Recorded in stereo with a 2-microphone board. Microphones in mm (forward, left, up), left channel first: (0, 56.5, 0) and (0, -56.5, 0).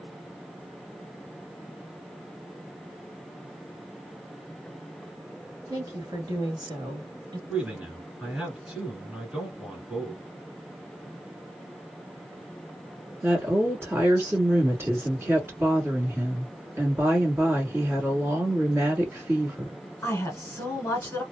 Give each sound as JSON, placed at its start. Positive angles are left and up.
{"t": 5.7, "sound": "a woman speaking", "side_deg": -40, "distance_m": 1.5}
{"t": 7.5, "sound": "a man speaking", "side_deg": -10, "distance_m": 1.5}
{"t": 13.2, "sound": "a woman speaking", "side_deg": -25, "distance_m": 1.5}
{"t": 20.0, "sound": "a woman speaking", "side_deg": 25, "distance_m": 1.1}